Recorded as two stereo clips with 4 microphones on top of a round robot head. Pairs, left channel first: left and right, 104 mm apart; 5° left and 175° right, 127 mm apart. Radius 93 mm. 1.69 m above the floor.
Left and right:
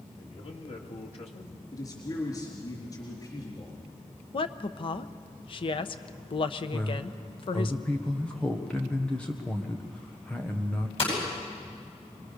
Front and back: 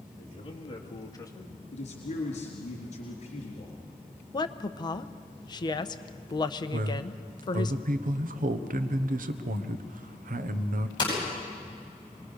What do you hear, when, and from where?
0.2 s a man speaking: 50° left, 3.5 m; by 1.6 s 70° left, 2.5 m
1.7 s a man speaking: 35° left, 4 m
4.3 s a woman speaking: 60° left, 1.0 m
6.7 s a man speaking: 175° left, 1.3 m
11.0 s hammering: 60° left, 9.5 m